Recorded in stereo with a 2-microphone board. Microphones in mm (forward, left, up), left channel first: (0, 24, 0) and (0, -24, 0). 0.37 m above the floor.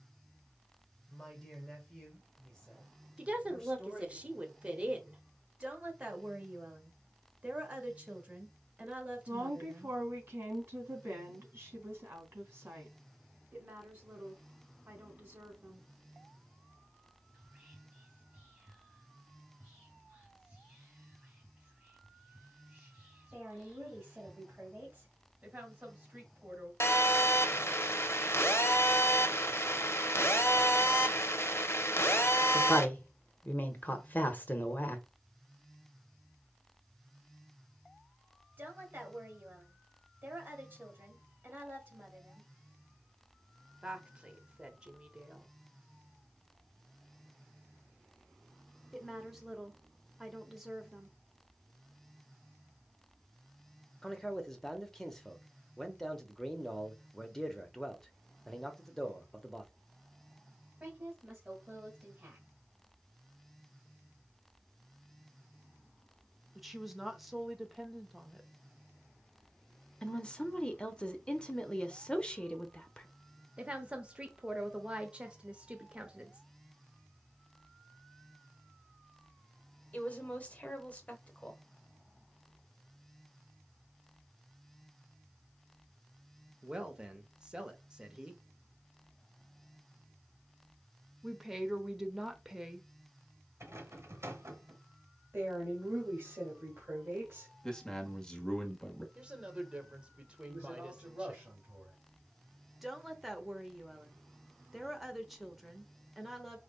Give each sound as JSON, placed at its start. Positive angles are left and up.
{"t": 1.1, "sound": "a man speaking", "side_deg": 5, "distance_m": 1.3}
{"t": 3.2, "sound": "a woman speaking", "side_deg": -25, "distance_m": 1.1}
{"t": 5.6, "sound": "a woman speaking", "side_deg": -30, "distance_m": 1.4}
{"t": 9.3, "sound": "a woman speaking", "side_deg": -50, "distance_m": 3.0}
{"t": 13.5, "sound": "a woman speaking", "side_deg": -40, "distance_m": 3.0}
{"t": 17.3, "sound": "whispering", "side_deg": -20, "distance_m": 3.0}
{"t": 23.3, "sound": "a woman speaking", "side_deg": -30, "distance_m": 2.0}
{"t": 25.4, "sound": "a woman speaking", "side_deg": -35, "distance_m": 2.5}
{"t": 26.8, "sound": "a phone buzzing", "side_deg": 60, "distance_m": 0.7}
{"t": 32.5, "sound": "a woman speaking", "side_deg": 35, "distance_m": 1.0}
{"t": 38.6, "sound": "a woman speaking", "side_deg": -45, "distance_m": 1.9}
{"t": 43.8, "sound": "a woman speaking", "side_deg": -20, "distance_m": 1.0}
{"t": 48.9, "sound": "a woman speaking", "side_deg": -5, "distance_m": 1.0}
{"t": 54.0, "sound": "a man speaking", "side_deg": 5, "distance_m": 0.8}
{"t": 60.8, "sound": "a woman speaking", "side_deg": -25, "distance_m": 1.8}
{"t": 66.5, "sound": "a woman speaking", "side_deg": -5, "distance_m": 0.8}
{"t": 70.0, "sound": "a woman speaking", "side_deg": 20, "distance_m": 0.8}
{"t": 73.6, "sound": "a woman speaking", "side_deg": -25, "distance_m": 0.8}
{"t": 79.9, "sound": "a woman speaking", "side_deg": 30, "distance_m": 1.0}
{"t": 86.6, "sound": "a man speaking", "side_deg": -20, "distance_m": 0.9}
{"t": 91.2, "sound": "a woman speaking", "side_deg": -10, "distance_m": 0.8}
{"t": 93.6, "sound": "a rattle", "side_deg": -70, "distance_m": 1.1}
{"t": 95.3, "sound": "a woman speaking", "side_deg": -50, "distance_m": 1.9}
{"t": 97.6, "sound": "a man speaking", "side_deg": 15, "distance_m": 1.2}
{"t": 99.2, "sound": "a woman speaking", "side_deg": -20, "distance_m": 1.2}
{"t": 100.5, "sound": "a man speaking", "side_deg": -25, "distance_m": 2.5}
{"t": 102.8, "sound": "a woman speaking", "side_deg": -5, "distance_m": 0.9}